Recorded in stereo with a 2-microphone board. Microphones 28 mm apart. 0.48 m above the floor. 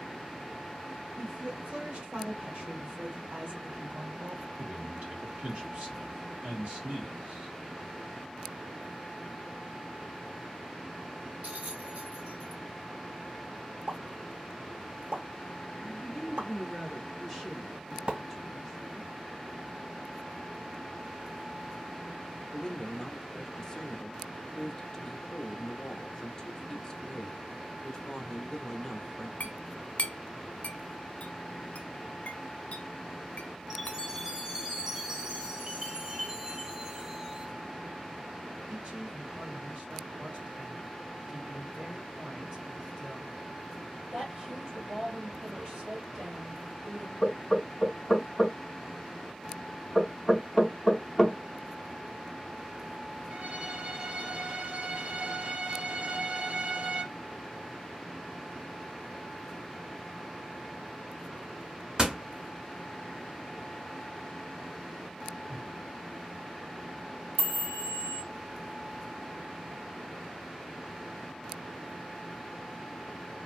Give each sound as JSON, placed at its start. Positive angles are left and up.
{"t": 1.2, "sound": "a woman speaking", "side_deg": -50, "distance_m": 1.2}
{"t": 4.6, "sound": "a man speaking", "side_deg": -45, "distance_m": 1.4}
{"t": 11.4, "sound": "a bell", "side_deg": -80, "distance_m": 2.0}
{"t": 13.9, "sound": "a pop", "side_deg": -60, "distance_m": 1.4}
{"t": 15.8, "sound": "a woman speaking", "side_deg": -5, "distance_m": 1.6}
{"t": 18.1, "sound": "a splash", "side_deg": -40, "distance_m": 1.5}
{"t": 22.5, "sound": "a man speaking", "side_deg": 25, "distance_m": 0.7}
{"t": 29.4, "sound": "a clink", "side_deg": 60, "distance_m": 0.9}
{"t": 33.7, "sound": "a chime", "side_deg": -25, "distance_m": 1.3}
{"t": 38.7, "sound": "a man speaking", "side_deg": -40, "distance_m": 1.7}
{"t": 44.1, "sound": "a woman speaking", "side_deg": -55, "distance_m": 2.5}
{"t": 47.2, "sound": "knocking", "side_deg": 15, "distance_m": 0.6}
{"t": 53.3, "sound": "a violin", "side_deg": -45, "distance_m": 0.7}
{"t": 62.0, "sound": "a door slam", "side_deg": -30, "distance_m": 1.3}
{"t": 65.5, "sound": "a whoosh", "side_deg": -60, "distance_m": 1.5}
{"t": 67.4, "sound": "a chime", "side_deg": -45, "distance_m": 1.7}